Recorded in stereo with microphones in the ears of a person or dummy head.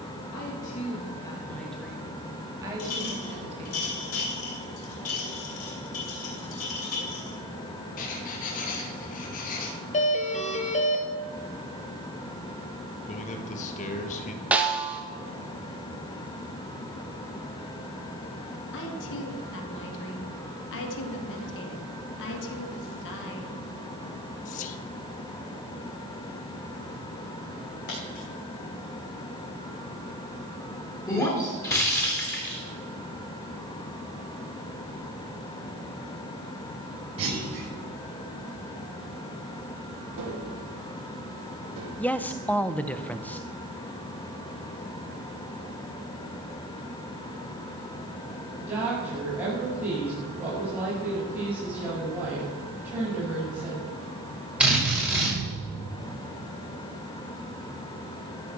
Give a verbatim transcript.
I too have that in my dream. I too am meditating. Going up the stairs, he... I too have had my dream. I too have meditated. I too have sighed. Whoops. Yes, all the difference. Doctor, ever pleased with what was likely to please his young wife, turned to her and said,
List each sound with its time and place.
0.3 s a woman speaking: 50° left (ahead or behind), 2 m; by 3.8 s 30° right (ahead or behind), 4 m
2.8 s a clink: 70° left (ahead or behind), 4.5 m
8.0 s writing: 40° left (ahead or behind), 3 m
9.9 s a doorbell: 30° left (ahead or behind), 1.6 m
13.1 s a man speaking: 40° left (ahead or behind), 1.5 m
14.5 s a snare drum: 5° right (ahead or behind), 2.0 m
18.7 s a woman speaking: 65° left (ahead or behind), 2.5 m
24.4 s whispering: 40° left (ahead or behind), 1.6 m
27.9 s a dropped coin: 60° left (ahead or behind), 3.5 m
31.1 s breaking glass: 10° left (ahead or behind), 3 m
37.2 s a clunk: 30° right (ahead or behind), 7.5 m
40.2 s tapping: 65° right (ahead or behind), 2 m
42.0 s a man speaking: 5° left (ahead or behind), 0.7 m
48.6 s a woman speaking: 15° right (ahead or behind), 7 m
54.6 s a drill: 5° right (ahead or behind), 6 m